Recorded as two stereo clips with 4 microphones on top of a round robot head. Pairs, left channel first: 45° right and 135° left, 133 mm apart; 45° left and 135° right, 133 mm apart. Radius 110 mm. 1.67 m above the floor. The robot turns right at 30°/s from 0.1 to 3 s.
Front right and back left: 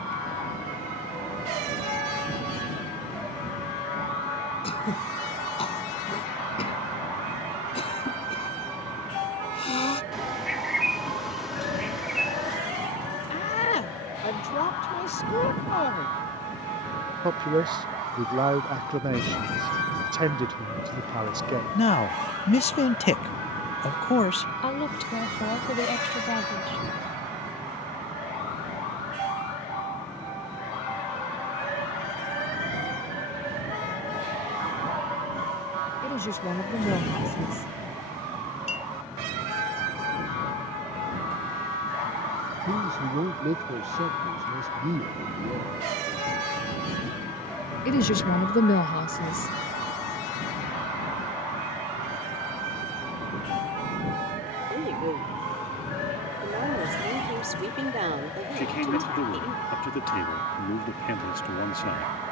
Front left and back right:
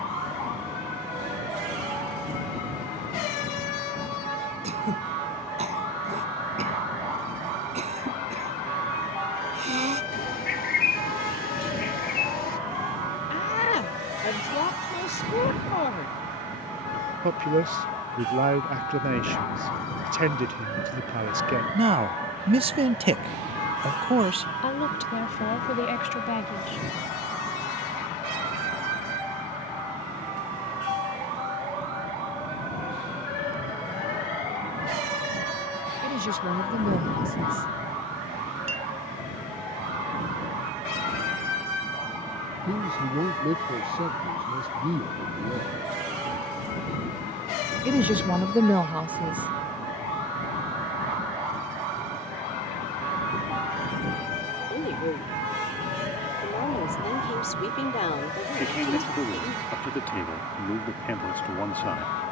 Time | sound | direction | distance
4.6 | throat clearing | 95° right | ?
10.1 | a bird | 50° left | ?
13.3 | a woman speaking | straight ahead | ?
17.2 | a man speaking | 165° right | ?
21.7 | a man speaking | 90° right | ?
24.6 | a woman speaking | 5° left | ?
36.0 | a woman speaking | 115° right | ?
38.7 | a clink | 90° right | ?
42.7 | a man speaking | 175° left | ?
47.9 | a woman speaking | 55° right | ?
54.7 | a woman speaking | 90° left | ?
58.6 | a man speaking | 35° right | ?